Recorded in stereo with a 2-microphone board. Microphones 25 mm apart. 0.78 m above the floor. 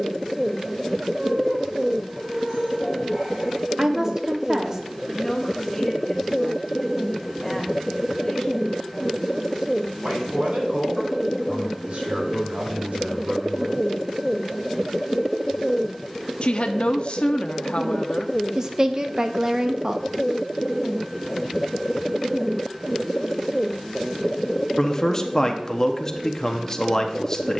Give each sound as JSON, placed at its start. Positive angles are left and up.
{"t": 1.2, "sound": "laughter", "side_deg": -40, "distance_m": 4.0}
{"t": 3.8, "sound": "a woman speaking", "side_deg": -20, "distance_m": 1.2}
{"t": 5.1, "sound": "a woman speaking", "side_deg": 15, "distance_m": 2.0}
{"t": 10.0, "sound": "a man speaking", "side_deg": -65, "distance_m": 4.0}
{"t": 16.4, "sound": "a woman speaking", "side_deg": 55, "distance_m": 0.9}
{"t": 18.6, "sound": "a woman speaking", "side_deg": -25, "distance_m": 0.5}
{"t": 24.8, "sound": "a man speaking", "side_deg": 25, "distance_m": 0.9}